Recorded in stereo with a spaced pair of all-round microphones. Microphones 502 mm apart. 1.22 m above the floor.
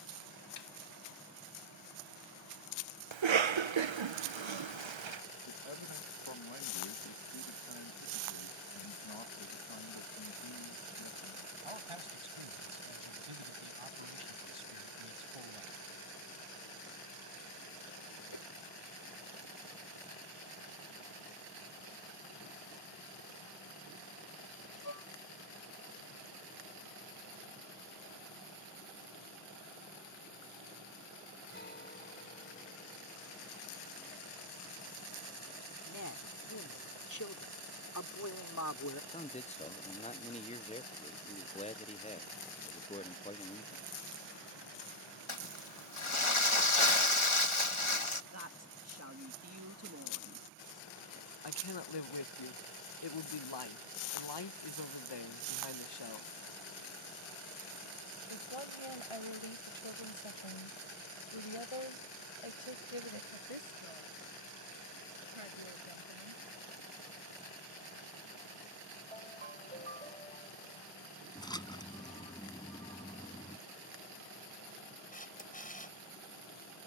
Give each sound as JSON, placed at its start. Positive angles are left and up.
{"t": 0.6, "sound": "a snare drum", "side_deg": 55}
{"t": 3.1, "sound": "a cough", "side_deg": -65}
{"t": 5.5, "sound": "a man speaking", "side_deg": 60}
{"t": 11.6, "sound": "a man speaking", "side_deg": -75}
{"t": 18.3, "sound": "a whoosh", "side_deg": 55}
{"t": 24.8, "sound": "a violin", "side_deg": 50}
{"t": 31.5, "sound": "a guitar", "side_deg": 20}
{"t": 35.8, "sound": "a man speaking", "side_deg": 35}
{"t": 39.1, "sound": "a man speaking", "side_deg": 15}
{"t": 45.3, "sound": "crumpling", "side_deg": 70}
{"t": 48.3, "sound": "a woman speaking", "side_deg": -30}
{"t": 51.4, "sound": "a man speaking", "side_deg": 55}
{"t": 58.3, "sound": "a woman speaking", "side_deg": 75}
{"t": 63.3, "sound": "a woman speaking", "side_deg": -90}
{"t": 69.1, "sound": "a ringtone", "side_deg": -85}
{"t": 71.3, "sound": "a splash", "side_deg": 10}
{"t": 75.1, "sound": "a camera shutter", "side_deg": 15}